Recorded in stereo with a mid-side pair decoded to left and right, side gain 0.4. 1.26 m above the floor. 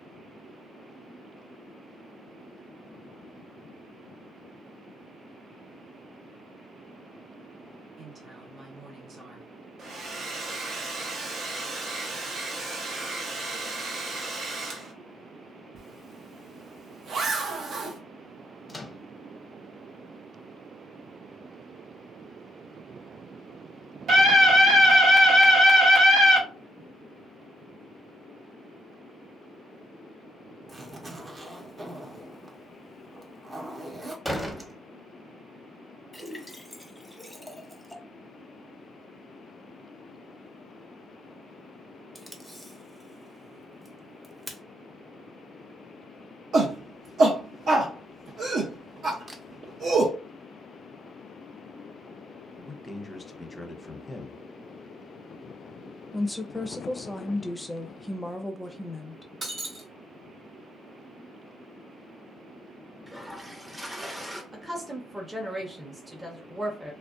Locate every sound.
8.0 s a woman speaking: 45° right, 0.9 m
9.8 s a hair dryer: 65° right, 0.7 m
15.8 s a zipper: 65° right, 0.6 m
18.7 s a microwave: 25° left, 0.6 m
24.1 s a scream: 65° right, 1.2 m
30.7 s a zipper: 35° right, 0.8 m
34.2 s a door slam: 5° right, 0.8 m
36.1 s a splash: 5° left, 0.7 m
42.1 s tape being pulled: 15° right, 0.7 m
46.5 s a shout: 60° right, 0.6 m
49.3 s a camera shutter: 15° right, 0.5 m
52.6 s a man speaking: 25° left, 0.6 m
56.1 s a woman speaking: 10° left, 0.5 m
59.4 s breaking glass: 50° right, 1.0 m
63.1 s a toilet flushing: 15° right, 0.6 m
64.5 s a woman speaking: 15° right, 0.7 m